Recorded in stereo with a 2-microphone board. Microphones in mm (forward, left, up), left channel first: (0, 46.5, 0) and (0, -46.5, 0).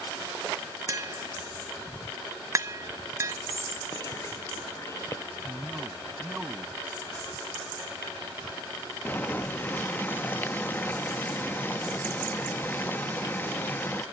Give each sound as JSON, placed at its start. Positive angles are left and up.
{"t": 0.9, "sound": "tapping", "side_deg": -35}
{"t": 3.5, "sound": "whispering", "side_deg": 30}
{"t": 5.4, "sound": "a man speaking", "side_deg": -15}
{"t": 9.1, "sound": "boiling", "side_deg": 20}